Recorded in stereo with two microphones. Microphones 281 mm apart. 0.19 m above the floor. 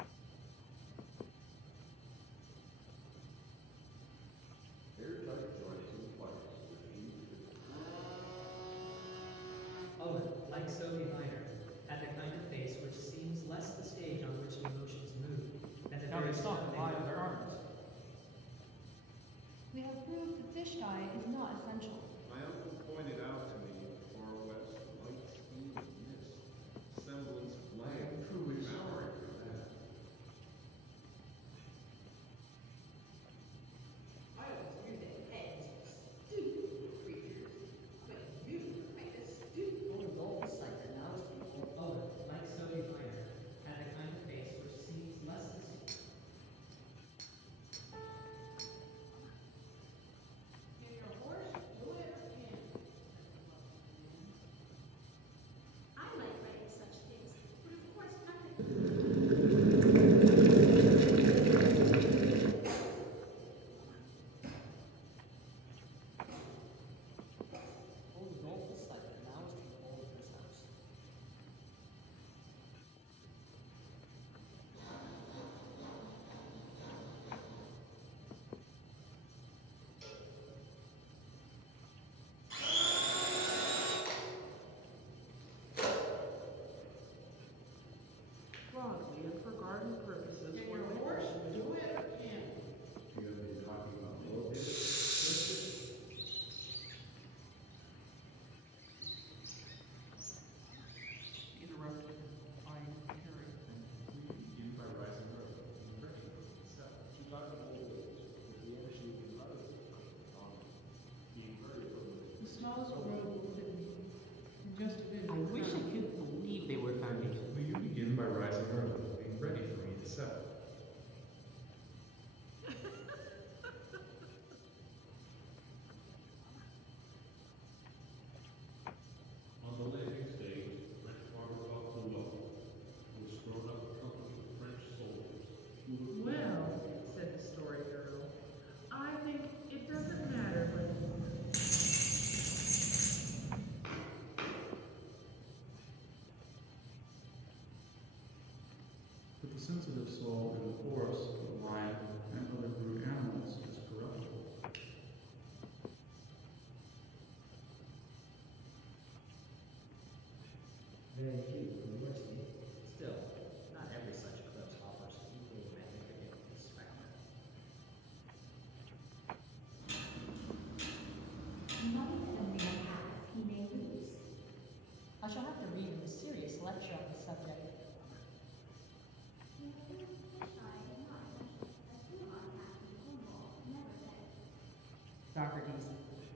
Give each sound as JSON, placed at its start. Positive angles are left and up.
{"t": 5.0, "sound": "a man speaking", "side_deg": -15, "distance_m": 3.0}
{"t": 7.5, "sound": "a blender", "side_deg": -50, "distance_m": 1.3}
{"t": 10.0, "sound": "a man speaking", "side_deg": 10, "distance_m": 3.0}
{"t": 16.1, "sound": "a man speaking", "side_deg": -5, "distance_m": 1.1}
{"t": 19.7, "sound": "a woman speaking", "side_deg": -30, "distance_m": 1.1}
{"t": 22.3, "sound": "a man speaking", "side_deg": 0, "distance_m": 3.0}
{"t": 27.8, "sound": "a man speaking", "side_deg": 60, "distance_m": 3.0}
{"t": 34.4, "sound": "a woman speaking", "side_deg": -30, "distance_m": 2.5}
{"t": 39.9, "sound": "a man speaking", "side_deg": 30, "distance_m": 1.4}
{"t": 41.8, "sound": "a man speaking", "side_deg": 40, "distance_m": 1.7}
{"t": 45.9, "sound": "a clink", "side_deg": -30, "distance_m": 0.7}
{"t": 47.9, "sound": "a piano", "side_deg": -15, "distance_m": 2.0}
{"t": 50.8, "sound": "a woman speaking", "side_deg": -50, "distance_m": 1.9}
{"t": 56.0, "sound": "a woman speaking", "side_deg": 60, "distance_m": 2.5}
{"t": 58.6, "sound": "boiling", "side_deg": -65, "distance_m": 0.7}
{"t": 62.6, "sound": "cutlery clinking", "side_deg": -35, "distance_m": 2.0}
{"t": 68.1, "sound": "a man speaking", "side_deg": -20, "distance_m": 1.2}
{"t": 74.7, "sound": "sawing", "side_deg": 40, "distance_m": 1.7}
{"t": 80.0, "sound": "a cowbell", "side_deg": 0, "distance_m": 2.0}
{"t": 82.5, "sound": "a blender", "side_deg": 45, "distance_m": 3.0}
{"t": 84.0, "sound": "a crack", "side_deg": 35, "distance_m": 3.0}
{"t": 88.7, "sound": "a woman speaking", "side_deg": -5, "distance_m": 1.5}
{"t": 90.5, "sound": "a woman speaking", "side_deg": 50, "distance_m": 3.0}
{"t": 93.1, "sound": "a man speaking", "side_deg": 60, "distance_m": 3.5}
{"t": 94.5, "sound": "a hiss", "side_deg": 40, "distance_m": 1.8}
{"t": 96.1, "sound": "a bird", "side_deg": 10, "distance_m": 1.0}
{"t": 101.5, "sound": "a woman speaking", "side_deg": 0, "distance_m": 1.6}
{"t": 103.7, "sound": "a man speaking", "side_deg": -55, "distance_m": 2.0}
{"t": 107.1, "sound": "a man speaking", "side_deg": 20, "distance_m": 1.5}
{"t": 112.4, "sound": "a woman speaking", "side_deg": 40, "distance_m": 1.4}
{"t": 115.3, "sound": "a man speaking", "side_deg": 5, "distance_m": 1.4}
{"t": 117.1, "sound": "a man speaking", "side_deg": 0, "distance_m": 3.0}
{"t": 122.6, "sound": "a giggle", "side_deg": -70, "distance_m": 0.7}
{"t": 129.6, "sound": "a man speaking", "side_deg": -65, "distance_m": 3.0}
{"t": 136.1, "sound": "a woman speaking", "side_deg": 60, "distance_m": 2.0}
{"t": 139.9, "sound": "keys jangling", "side_deg": 10, "distance_m": 1.8}
{"t": 143.8, "sound": "footsteps", "side_deg": 85, "distance_m": 3.0}
{"t": 149.4, "sound": "a man speaking", "side_deg": -35, "distance_m": 1.9}
{"t": 154.7, "sound": "a finger snap", "side_deg": -35, "distance_m": 1.2}
{"t": 161.1, "sound": "a man speaking", "side_deg": -60, "distance_m": 3.5}
{"t": 162.9, "sound": "a man speaking", "side_deg": -10, "distance_m": 2.5}
{"t": 169.8, "sound": "ticking", "side_deg": 45, "distance_m": 2.0}
{"t": 171.8, "sound": "a woman speaking", "side_deg": 70, "distance_m": 3.0}
{"t": 175.2, "sound": "a woman speaking", "side_deg": 15, "distance_m": 1.2}
{"t": 179.6, "sound": "a woman speaking", "side_deg": 45, "distance_m": 2.0}
{"t": 185.3, "sound": "a man speaking", "side_deg": -35, "distance_m": 1.2}